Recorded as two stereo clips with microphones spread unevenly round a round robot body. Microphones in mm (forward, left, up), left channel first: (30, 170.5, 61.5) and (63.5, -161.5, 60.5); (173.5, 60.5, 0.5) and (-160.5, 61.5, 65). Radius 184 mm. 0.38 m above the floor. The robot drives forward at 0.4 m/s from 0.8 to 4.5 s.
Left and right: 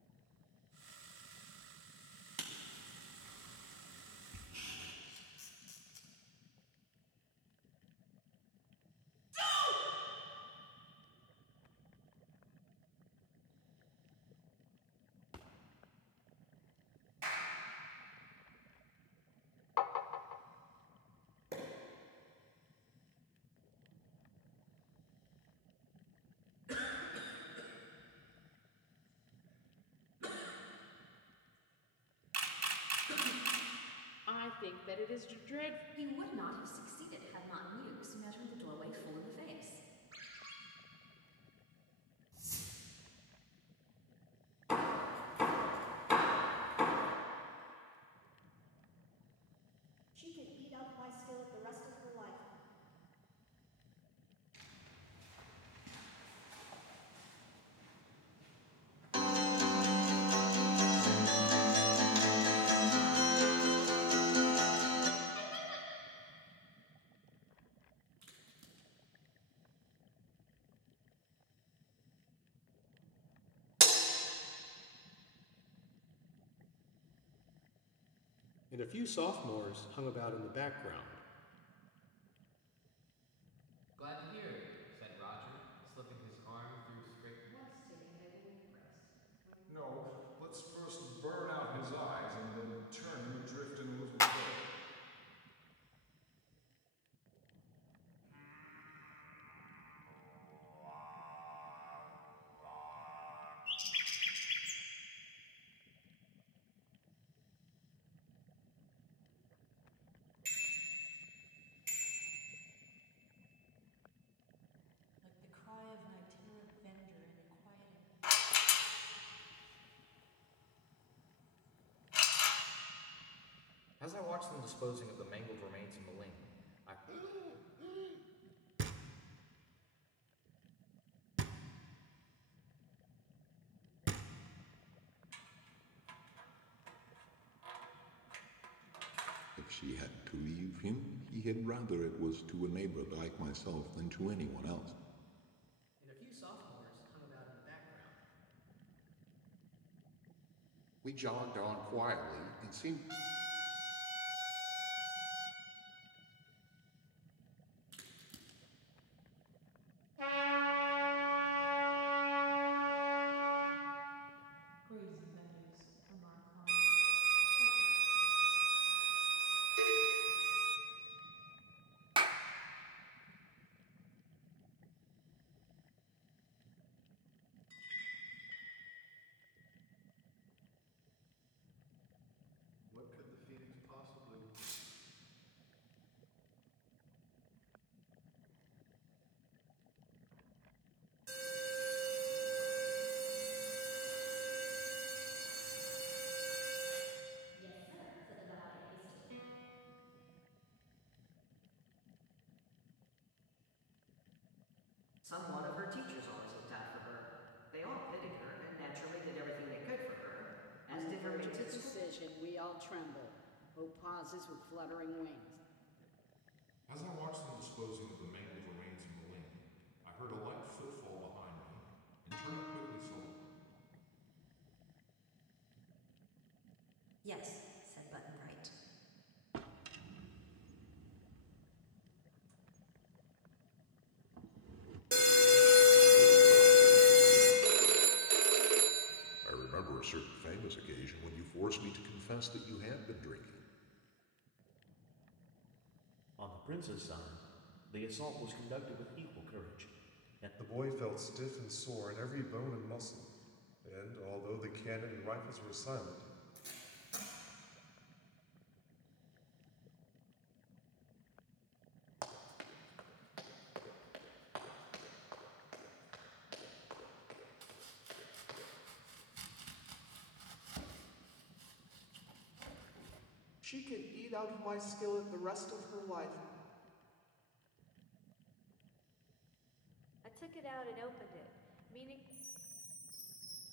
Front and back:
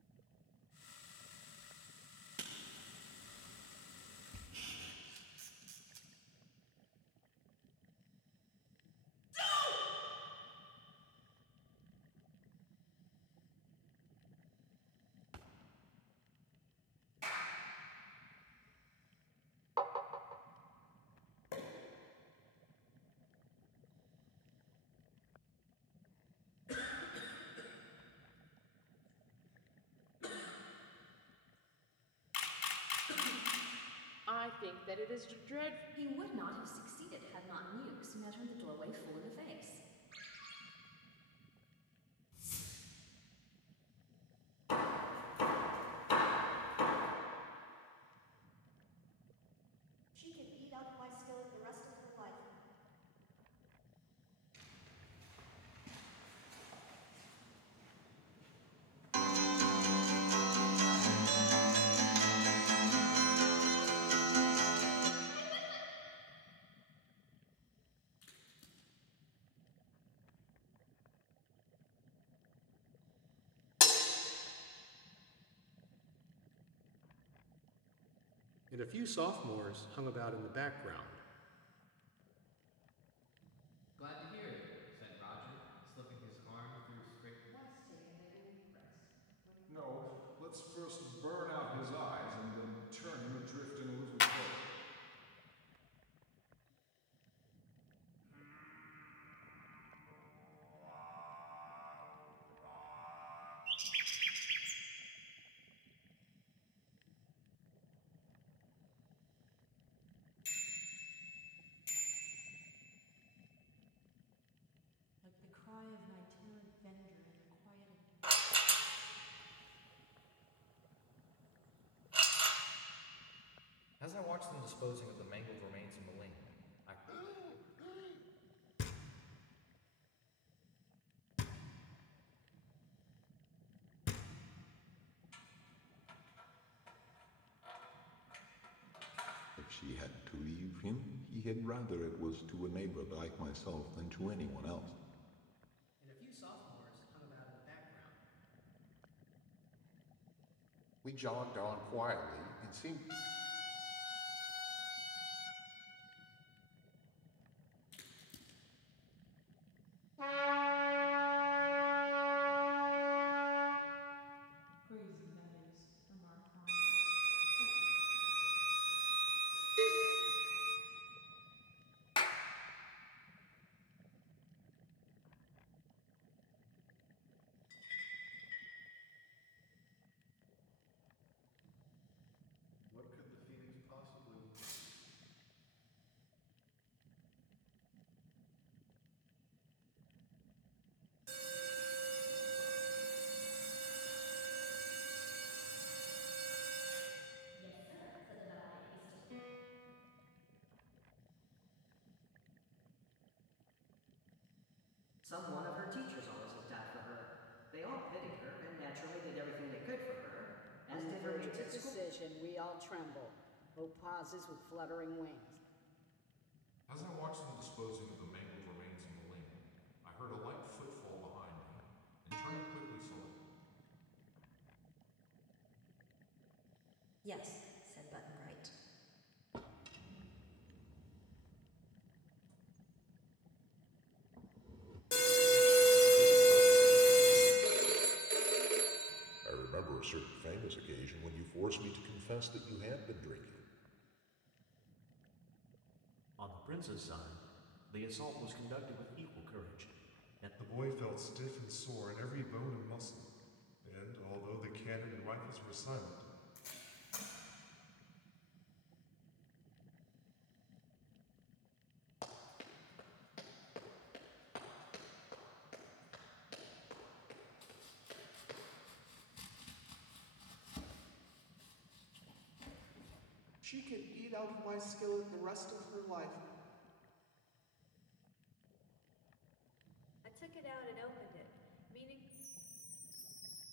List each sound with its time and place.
2.4 s writing: 110° right, 1.8 m; by 4.9 s 130° right, 2 m
5.0 s a camera shutter: 175° left, 1.9 m
9.3 s a shout: 55° right, 5.5 m
15.3 s a splash: 155° right, 1.4 m
17.2 s a clap: 110° right, 7.5 m
19.8 s tapping: 95° left, 0.6 m
21.5 s a pop: 25° right, 5 m
26.7 s a cough: 45° right, 5.5 m
32.3 s a camera shutter: 40° right, 1.4 m
34.3 s a woman speaking: 95° left, 0.8 m
36.0 s a woman speaking: 135° right, 2.5 m
40.1 s a ringtone: 135° right, 3.5 m
42.3 s a whoosh: 5° right, 3.5 m
44.7 s hammering: 5° left, 3 m
50.1 s a woman speaking: 150° right, 1.9 m
54.5 s footsteps: 115° right, 7 m; by 60.0 s 100° right, 4 m
59.1 s a guitar: 155° right, 1.5 m
65.2 s laughter: 10° right, 4.5 m
68.2 s a crack: 45° right, 3.5 m
73.8 s breaking glass: 30° right, 1.5 m
78.7 s a man speaking: 145° left, 0.8 m
84.0 s a man speaking: 50° right, 1.8 m
87.5 s a woman speaking: 45° right, 4 m
89.7 s a man speaking: 130° right, 2.5 m
94.2 s a clap: 20° left, 0.7 m
98.2 s singing: 110° right, 2 m
103.7 s a bird: 165° left, 1.2 m
110.5 s a bicycle bell: 60° right, 7 m
115.2 s a woman speaking: 105° right, 2.5 m
118.2 s a rattle: 100° left, 0.8 m
124.0 s a man speaking: straight ahead, 1.5 m
127.1 s breathing: 15° right, 0.6 m
128.8 s knocking: 35° right, 0.7 m
135.3 s scissors: 80° right, 1.0 m
139.6 s a man speaking: 60° right, 0.8 m
146.0 s a man speaking: 45° right, 2 m
151.0 s a man speaking: 55° right, 1.0 m
153.1 s a trumpet: 20° right, 1.1 m
157.9 s a crack: 40° right, 2.5 m
160.2 s a trumpet: 100° right, 3 m
164.8 s a woman speaking: 50° right, 1.8 m
166.7 s a violin: 115° right, 0.7 m
169.8 s a cowbell: 115° right, 7 m
172.2 s a clap: 25° right, 0.7 m
177.7 s a clink: 40° right, 3.5 m
182.9 s a man speaking: 50° right, 5 m
184.5 s tearing paper: 95° right, 1.8 m
191.3 s an alarm: 135° right, 2.5 m
197.6 s a woman speaking: 20° right, 4.5 m
199.3 s a piano: 120° right, 5 m
205.2 s a man speaking: 120° right, 5.5 m
210.9 s a woman speaking: 55° left, 0.9 m
216.9 s a man speaking: 20° right, 3 m
222.3 s a guitar: 150° left, 1.8 m
227.2 s a woman speaking: 110° right, 1.9 m
229.5 s a drawer: 95° right, 0.6 m
235.1 s an alarm: 45° right, 1.7 m
237.6 s a phone ringing: 115° right, 0.6 m
239.4 s a man speaking: 110° left, 1.0 m
246.4 s a man speaking: 145° right, 1.2 m
250.6 s a man speaking: 5° right, 1.9 m
256.6 s tape being pulled: 25° right, 4 m
262.2 s running footsteps: 75° right, 1.7 m; by 268.6 s 70° right, 5.5 m
267.6 s chopping: 75° right, 1.1 m
273.6 s a woman speaking: 175° right, 1.8 m
280.2 s a woman speaking: 10° left, 1.2 m
282.3 s a chime: 60° right, 5.5 m